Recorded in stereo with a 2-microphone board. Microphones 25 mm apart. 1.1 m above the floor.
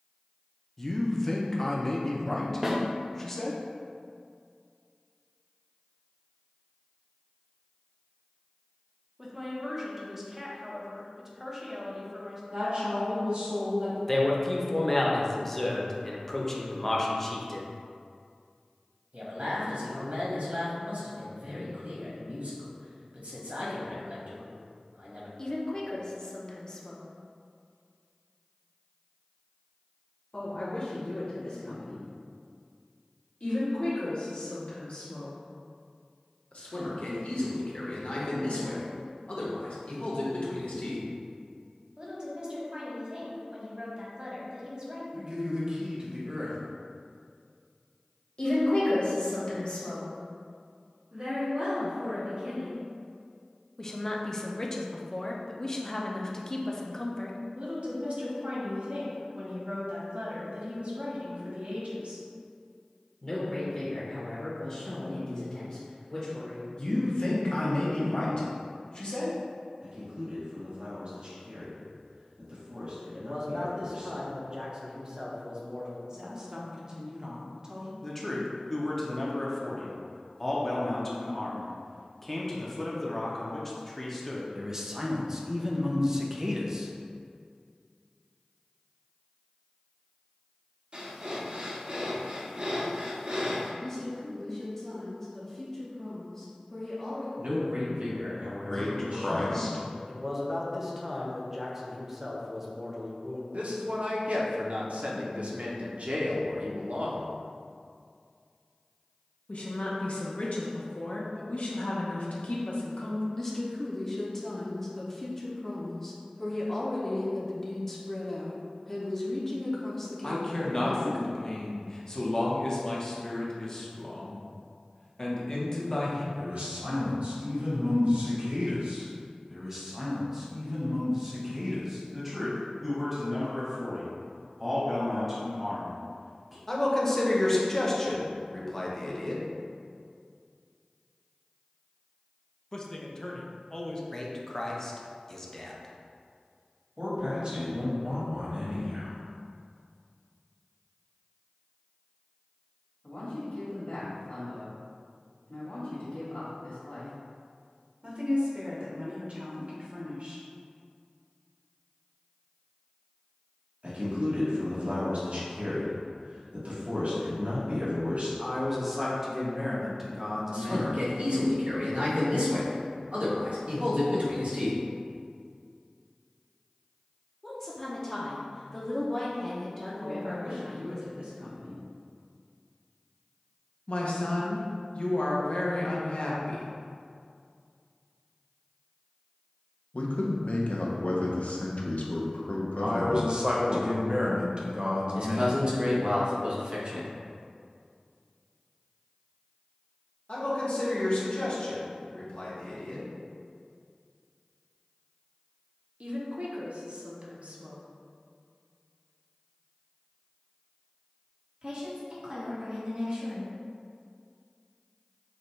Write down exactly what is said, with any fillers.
"You think I may be right?" she said. With my aversion to this cat, however, its partiality for my that child was sold at... There were few formalities observed in approaching the Martian chieftain. Your laughter, your madness laugh must have been very clear and musical, but since I can recollect you, I never... Even Quakers sometimes smile. Oh, I wish you'd do it to this company. Even Quakers sometimes smoke. A swimmer can easily carry a knife in this way. Otherwise, he holds it between his teeth. Little did Mister Quiney think, when he wrote that letter, that he was right. I give you the key to the earth. Even Quakers sometimes smoke. Very well for a beginning. We shall not be so rich as before, but we shall have enough to keep us in comfort. Little did Mister Quiney think, when he wrote that letter, that he was writing for the ages. No great vigor, however, was shown in these attempts, which were... "You think I may be right," she said, and concluded from the flowers that she carried that the forest had... It was about this time that Jackson himself was mortal. Sad stuff continued on until... The troop, who were to the number of forty, all well mounted and armed, came to the foot of the rock on which the tree stood. There is silence even among the cicadas. No great vigor, however. Great Christ. It was about this time that Jackson himself was mortally wounded. This is what I get for not sending this man to jail where he belonged. We shall not be so rich as before, but we shall have enough to keep us in comfort. Mister Cooley showed signs of future promise, for he already had the deed spread out, and was reaching across the camp. I care not for complain, so long as my spirit is strong. And into thy hand there is silence even among the cicadas. There is silence even among the cicadas. The troop, who were to the number of forty, all well mounted and armed. I will consider your suggestion, replied the idiot. Twisting and turning, always... Great Christ is dead. Poor Patsy won't want one anyhow. I want you to give them back, Thunbug. And I want you to give up this life. Nothing is spared that money or talent can furnish. I concluded from the flowers that she carried that the forest could not be ever worse. I was a sight to give merriment to God's... A swimmer can easily carry a knife in this way. Otherwise, he holds it between his teeth. Once upon a time, the little white hen had done the river. I wish to this company. My son, you are very unhappy. We couldn't make out whether the sentries were pro... I was a sight to give merriment to God's... His cousin's great wealth was a fiction. I will consider your suggestion, replied the idiot. Even Quakers sometimes smoke. Patience and Clever are in the next room.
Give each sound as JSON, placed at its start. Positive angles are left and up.
{"t": 0.8, "sound": "a man speaking", "side_deg": 15, "distance_m": 0.5}
{"t": 2.6, "sound": "a snare drum", "side_deg": -15, "distance_m": 0.7}
{"t": 9.2, "sound": "a woman speaking", "side_deg": -15, "distance_m": 0.9}
{"t": 12.5, "sound": "a woman speaking", "side_deg": -80, "distance_m": 1.5}
{"t": 14.1, "sound": "a man speaking", "side_deg": 15, "distance_m": 0.6}
{"t": 19.1, "sound": "a man speaking", "side_deg": -75, "distance_m": 1.6}
{"t": 25.4, "sound": "a woman speaking", "side_deg": 30, "distance_m": 0.6}
{"t": 30.3, "sound": "a man speaking", "side_deg": 45, "distance_m": 1.2}
{"t": 33.4, "sound": "a woman speaking", "side_deg": 75, "distance_m": 2.0}
{"t": 36.5, "sound": "a man speaking", "side_deg": 55, "distance_m": 1.1}
{"t": 42.0, "sound": "a woman speaking", "side_deg": -35, "distance_m": 1.0}
{"t": 45.1, "sound": "a man speaking", "side_deg": -35, "distance_m": 1.0}
{"t": 48.4, "sound": "a woman speaking", "side_deg": 45, "distance_m": 1.2}
{"t": 51.1, "sound": "a woman speaking", "side_deg": -60, "distance_m": 1.9}
{"t": 53.8, "sound": "a woman speaking", "side_deg": 25, "distance_m": 0.5}
{"t": 57.5, "sound": "a woman speaking", "side_deg": -70, "distance_m": 1.3}
{"t": 63.2, "sound": "a man speaking", "side_deg": 35, "distance_m": 1.0}
{"t": 66.8, "sound": "a man speaking", "side_deg": 40, "distance_m": 1.1}
{"t": 69.8, "sound": "a man speaking", "side_deg": -50, "distance_m": 1.4}
{"t": 73.1, "sound": "a man speaking", "side_deg": -35, "distance_m": 0.8}
{"t": 76.1, "sound": "a woman speaking", "side_deg": -25, "distance_m": 0.7}
{"t": 78.0, "sound": "a man speaking", "side_deg": 15, "distance_m": 0.6}
{"t": 84.5, "sound": "a man speaking", "side_deg": -25, "distance_m": 0.6}
{"t": 90.9, "sound": "breathing", "side_deg": -45, "distance_m": 0.8}
{"t": 93.8, "sound": "a woman speaking", "side_deg": 20, "distance_m": 0.9}
{"t": 97.4, "sound": "a man speaking", "side_deg": -75, "distance_m": 1.3}
{"t": 98.7, "sound": "a man speaking", "side_deg": 25, "distance_m": 0.6}
{"t": 100.1, "sound": "a man speaking", "side_deg": -10, "distance_m": 0.7}
{"t": 103.5, "sound": "a man speaking", "side_deg": -65, "distance_m": 0.7}
{"t": 109.5, "sound": "a woman speaking", "side_deg": 65, "distance_m": 0.7}
{"t": 113.3, "sound": "a woman speaking", "side_deg": 20, "distance_m": 0.6}
{"t": 120.2, "sound": "a man speaking", "side_deg": 25, "distance_m": 0.8}
{"t": 126.3, "sound": "a man speaking", "side_deg": -70, "distance_m": 1.5}
{"t": 129.5, "sound": "a man speaking", "side_deg": -15, "distance_m": 0.9}
{"t": 132.1, "sound": "a man speaking", "side_deg": -10, "distance_m": 1.2}
{"t": 136.7, "sound": "a man speaking", "side_deg": 20, "distance_m": 0.8}
{"t": 142.7, "sound": "a man speaking", "side_deg": 25, "distance_m": 0.5}
{"t": 144.1, "sound": "a man speaking", "side_deg": 20, "distance_m": 0.6}
{"t": 147.0, "sound": "a man speaking", "side_deg": -40, "distance_m": 1.9}
{"t": 153.0, "sound": "a man speaking", "side_deg": 85, "distance_m": 2.0}
{"t": 158.0, "sound": "a woman speaking", "side_deg": -55, "distance_m": 1.1}
{"t": 163.8, "sound": "a man speaking", "side_deg": -70, "distance_m": 1.2}
{"t": 168.4, "sound": "a man speaking", "side_deg": -10, "distance_m": 1.0}
{"t": 170.5, "sound": "a man speaking", "side_deg": -65, "distance_m": 1.6}
{"t": 177.4, "sound": "a woman speaking", "side_deg": 25, "distance_m": 0.5}
{"t": 180.0, "sound": "a man speaking", "side_deg": -75, "distance_m": 1.8}
{"t": 183.9, "sound": "a woman speaking", "side_deg": 55, "distance_m": 0.7}
{"t": 189.9, "sound": "a man speaking", "side_deg": 70, "distance_m": 0.6}
{"t": 192.8, "sound": "a man speaking", "side_deg": -40, "distance_m": 0.7}
{"t": 195.2, "sound": "a man speaking", "side_deg": -45, "distance_m": 0.8}
{"t": 200.3, "sound": "a man speaking", "side_deg": 60, "distance_m": 1.2}
{"t": 206.0, "sound": "a woman speaking", "side_deg": -60, "distance_m": 0.8}
{"t": 211.6, "sound": "a woman speaking", "side_deg": -45, "distance_m": 1.4}